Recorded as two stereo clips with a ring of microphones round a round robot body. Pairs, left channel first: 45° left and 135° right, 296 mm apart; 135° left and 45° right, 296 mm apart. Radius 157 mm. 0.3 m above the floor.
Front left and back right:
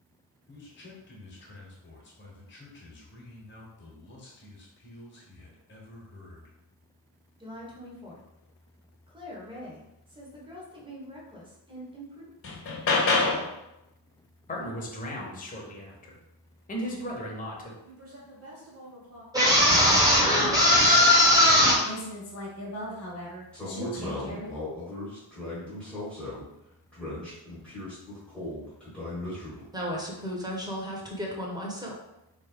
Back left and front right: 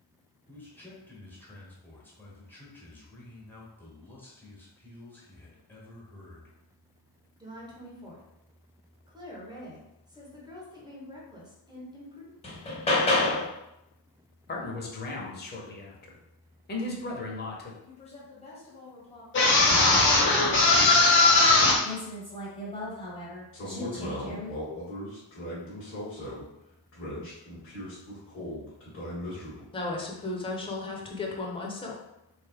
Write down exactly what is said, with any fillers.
was checked in his transports by the churches ringing out the lustiest peals he had ever heard. July twenty-fourth. Claire Ray says the girls think me reckless and imprudent. Partner was drowned shortly after, and his brother-in-law took... We present the best of all applause. Incidents like the above, however... Some were found while others dragged themselves out, drenched and pierced with cold, to die miserably. Now I suppose I shall have to get one myself.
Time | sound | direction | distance
0.5 | a man speaking | 55° left | 1.6 m
7.4 | a woman speaking | 95° right | 1.3 m
12.4 | hammering | 70° left | 1.1 m
14.5 | a man speaking | 95° left | 1.1 m
17.8 | a woman speaking | 160° right | 2 m
19.3 | a scream | 155° left | 2.0 m
21.8 | a woman speaking | 65° left | 1.7 m
23.5 | a man speaking | 130° left | 2.0 m
29.7 | a woman speaking | 170° left | 0.9 m